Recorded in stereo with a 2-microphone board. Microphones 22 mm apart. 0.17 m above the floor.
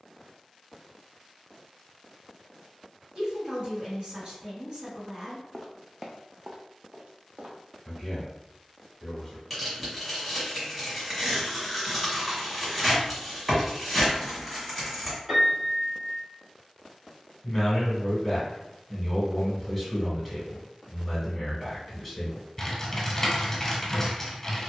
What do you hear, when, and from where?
3.1 s a woman speaking: 45° right (ahead or behind), 1.8 m
5.5 s footsteps: 25° left (ahead or behind), 0.5 m; by 7.5 s 60° right (ahead or behind), 1.1 m
7.8 s a man speaking: 30° left (ahead or behind), 1.2 m
9.5 s tearing paper: centre (ahead or behind), 1.5 m
15.3 s a piano: 20° right (ahead or behind), 1.6 m
17.4 s a man speaking: 5° left (ahead or behind), 1.4 m
22.6 s typing on a keyboard: 15° left (ahead or behind), 1.0 m